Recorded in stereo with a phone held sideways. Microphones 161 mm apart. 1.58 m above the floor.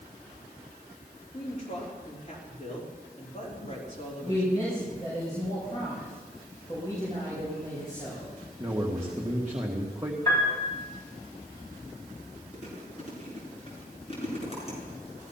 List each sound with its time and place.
1.3 s a woman speaking: 45° left (ahead or behind), 4.5 m
4.2 s a man speaking: 20° left (ahead or behind), 7 m
8.6 s a man speaking: 15° right (ahead or behind), 2 m
10.2 s a piano: 15° left (ahead or behind), 9 m
12.5 s chewing: 40° left (ahead or behind), 6.5 m